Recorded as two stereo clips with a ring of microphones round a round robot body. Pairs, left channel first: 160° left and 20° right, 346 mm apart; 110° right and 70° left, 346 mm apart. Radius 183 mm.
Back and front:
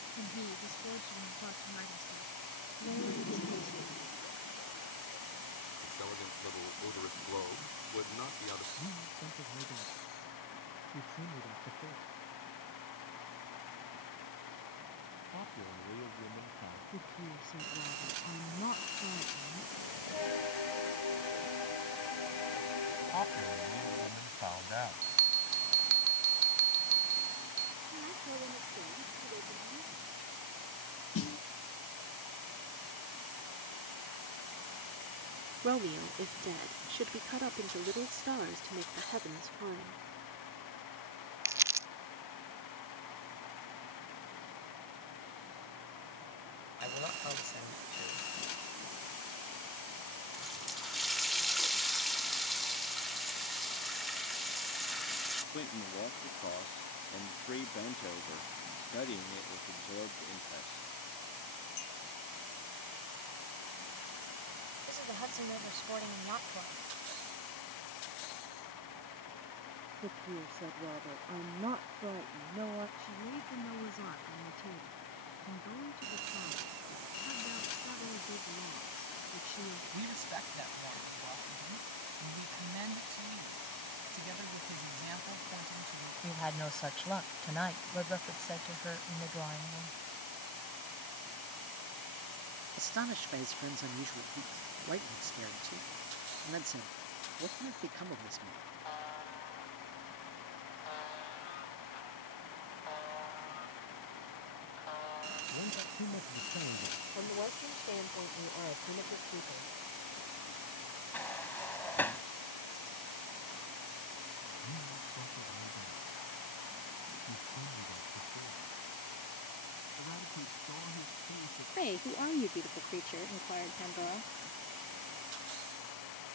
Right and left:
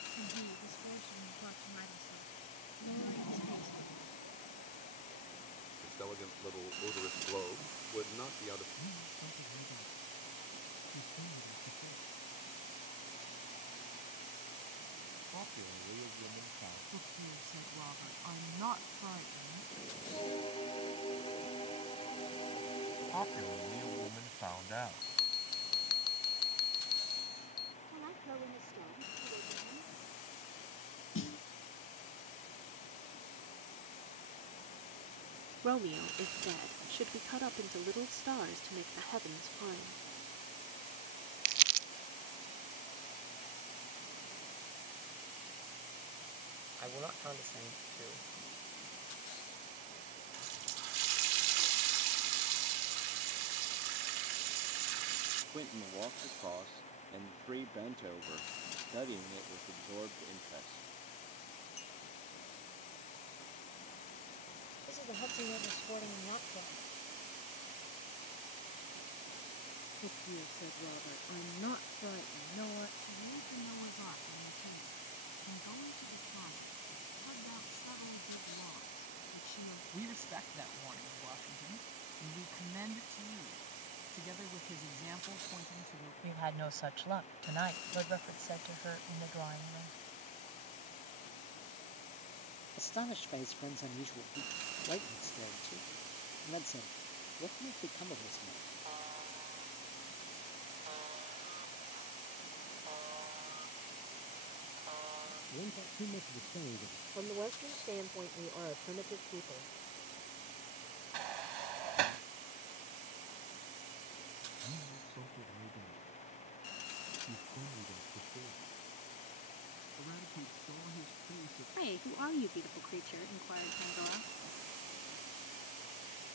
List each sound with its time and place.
0.2 s a woman speaking: 155° right
2.8 s laughter: 145° right
5.8 s a man speaking: 165° left
8.8 s a man speaking: 140° right
15.3 s a man speaking: 110° left
16.9 s a woman speaking: 90° left
19.7 s a bell: 170° left
23.1 s a man speaking: 160° left
25.0 s a bell: 65° right
27.9 s a woman speaking: 30° left
31.1 s a snare drum: 160° right
35.6 s a woman speaking: 25° left
41.5 s crumpling: 60° left
46.8 s a man speaking: 150° left
50.3 s a running tap: 65° left
55.5 s a man speaking: 135° left
61.8 s a clink: 175° left
64.9 s a woman speaking: 40° right
70.0 s a woman speaking: 85° right
73.0 s a woman speaking: 150° right
79.9 s a man speaking: 15° right
86.2 s a woman speaking: 70° left
92.8 s a man speaking: 45° right
98.8 s a buzzer: 140° left
105.5 s a man speaking: straight behind
107.2 s a woman speaking: 150° left
111.1 s a sliding door: 75° left
114.6 s a man speaking: 140° left
120.0 s a man speaking: 170° right
121.8 s a woman speaking: 145° right